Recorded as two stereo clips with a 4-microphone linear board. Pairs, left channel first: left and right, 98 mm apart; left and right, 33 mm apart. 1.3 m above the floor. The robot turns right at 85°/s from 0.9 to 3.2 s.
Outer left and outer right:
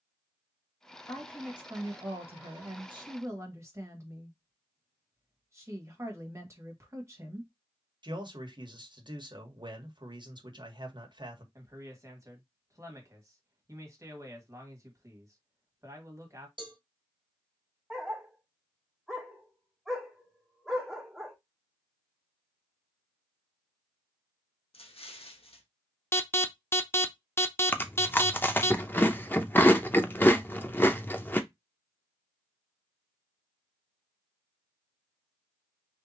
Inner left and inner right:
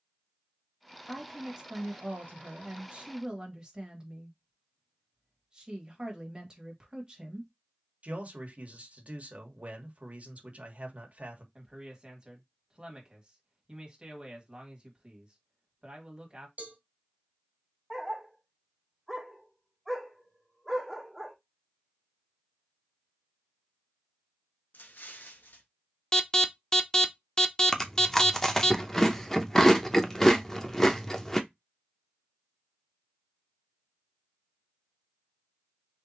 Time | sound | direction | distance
1.1 | a woman speaking | 150° left | 1.5 m
8.0 | a man speaking | 50° right (ahead or behind) | 1.2 m
11.6 | a man speaking | 30° right (ahead or behind) | 1.6 m
16.6 | a cowbell | 55° right (ahead or behind) | 1.5 m
17.9 | a dog barking | centre (ahead or behind) | 1.0 m
24.7 | an explosion | 80° left | 0.7 m
26.1 | an alarm | 25° left (ahead or behind) | 0.5 m
27.7 | chewing | 20° left (ahead or behind) | 0.6 m